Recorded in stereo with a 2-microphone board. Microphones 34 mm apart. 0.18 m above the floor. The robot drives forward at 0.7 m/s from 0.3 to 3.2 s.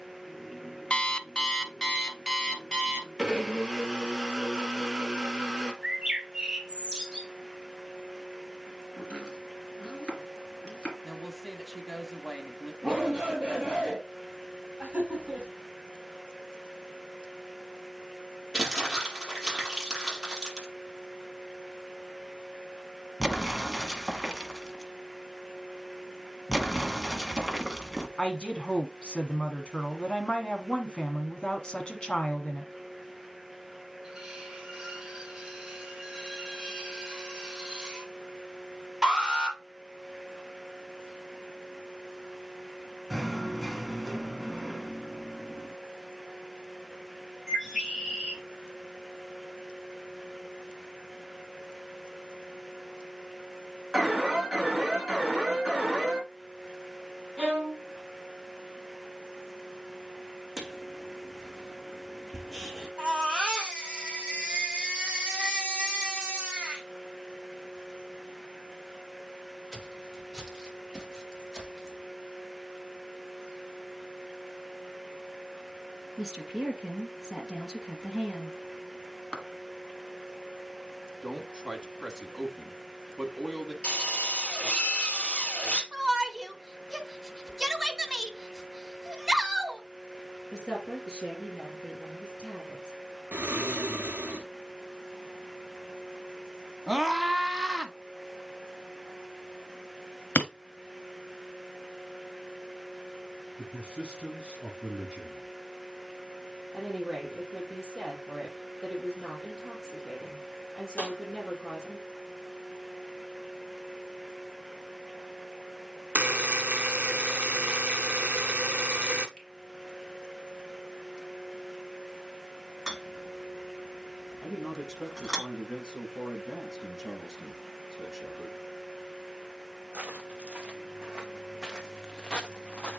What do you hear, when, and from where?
0.9 s an alarm clock: 30° left (ahead or behind), 0.6 m; by 3.1 s 10° left (ahead or behind), 1.9 m
3.2 s a blender: 15° right (ahead or behind), 1.7 m
5.8 s a bird: 25° right (ahead or behind), 0.8 m
9.0 s chopping: 25° left (ahead or behind), 3.5 m
11.0 s a woman speaking: 15° right (ahead or behind), 1.1 m
12.8 s a shout: 25° right (ahead or behind), 3.5 m
14.8 s laughter: 25° right (ahead or behind), 1.7 m
18.5 s crumpling: 5° right (ahead or behind), 5 m
23.2 s an explosion: 5° right (ahead or behind), 1.3 m
28.2 s a woman speaking: 25° left (ahead or behind), 1.4 m
34.0 s cutlery clinking: 20° right (ahead or behind), 4.5 m
39.0 s an alarm: 15° right (ahead or behind), 3.5 m
43.1 s knocking: 15° left (ahead or behind), 1.1 m
47.5 s a bird: 10° right (ahead or behind), 5.5 m
53.9 s an alarm: 5° right (ahead or behind), 2.5 m
57.4 s a violin: 10° left (ahead or behind), 5.5 m
60.6 s writing: centre (ahead or behind), 5 m
63.0 s a baby crying: 25° right (ahead or behind), 3.5 m
69.7 s footsteps: 10° right (ahead or behind), 5.5 m; by 72.0 s centre (ahead or behind), 3.5 m
76.2 s a woman speaking: centre (ahead or behind), 3 m
79.3 s a clap: 20° left (ahead or behind), 1.4 m
81.2 s a man speaking: 25° right (ahead or behind), 1.3 m
83.8 s a drill: 30° left (ahead or behind), 2.5 m
85.9 s a shout: 15° right (ahead or behind), 1.2 m
90.5 s a woman speaking: 20° left (ahead or behind), 3.5 m
93.3 s snoring: 70° right (ahead or behind), 0.9 m
96.9 s a scream: 10° right (ahead or behind), 1.4 m
100.3 s breaking glass: 65° left (ahead or behind), 1.6 m
103.6 s a man speaking: 25° right (ahead or behind), 3 m
106.7 s a woman speaking: 10° left (ahead or behind), 4.5 m
111.0 s a snare drum: 35° left (ahead or behind), 2.5 m
116.2 s a buzzer: 50° right (ahead or behind), 1.3 m
119.4 s a finger snap: 10° left (ahead or behind), 4 m
122.9 s a rattle: 5° right (ahead or behind), 1.7 m
124.4 s a man speaking: 15° right (ahead or behind), 6.5 m
129.9 s footsteps: 45° right (ahead or behind), 1.8 m; by 133.0 s 45° left (ahead or behind), 1.1 m